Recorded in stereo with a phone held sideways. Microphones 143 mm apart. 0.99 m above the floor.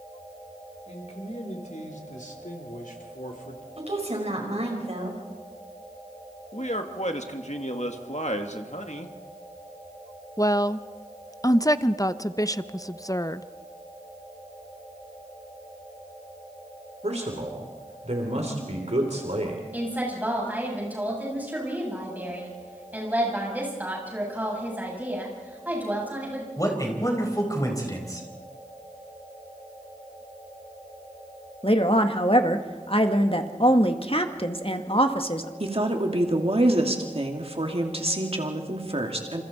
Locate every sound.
0.9 s a man speaking: 55° left (ahead or behind), 4.5 m; by 3.6 s 75° left (ahead or behind), 3 m
3.8 s a woman speaking: 50° right (ahead or behind), 5 m
6.5 s a man speaking: 60° left (ahead or behind), 1.9 m
10.4 s a woman speaking: 25° left (ahead or behind), 0.7 m
17.0 s a man speaking: 55° right (ahead or behind), 3 m
19.7 s a woman speaking: 15° right (ahead or behind), 8 m
26.6 s a man speaking: 25° left (ahead or behind), 5 m
31.6 s a woman speaking: 45° left (ahead or behind), 1.7 m
35.6 s a woman speaking: 45° right (ahead or behind), 2.5 m